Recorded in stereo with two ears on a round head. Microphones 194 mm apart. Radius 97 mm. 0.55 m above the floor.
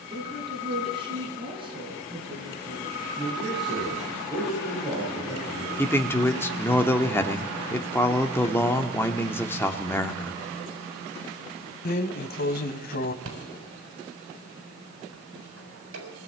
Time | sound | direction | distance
0.1 | a woman speaking | 25° right (ahead or behind) | 5 m
3.2 | a man speaking | centre (ahead or behind) | 8 m
5.8 | a man speaking | 10° left (ahead or behind) | 1.3 m
11.8 | a drawer | 45° left (ahead or behind) | 1.1 m
13.2 | a rattle | 75° right (ahead or behind) | 4 m